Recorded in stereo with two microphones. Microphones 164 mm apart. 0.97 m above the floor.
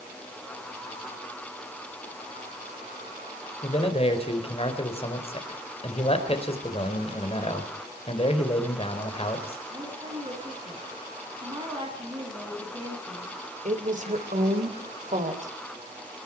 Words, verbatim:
Within a day or two, King Arthur was somewhat sick, and he let pitch his pavilion in a meadow, and there he laid him down on a pallet's. How old was he, Fletcher? And how after you know where he came from? It was her own fault.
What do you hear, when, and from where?
3.6 s a man speaking: 35° left (ahead or behind), 3.5 m
9.7 s a woman speaking: 30° right (ahead or behind), 8.5 m
13.7 s a woman speaking: 45° right (ahead or behind), 3.5 m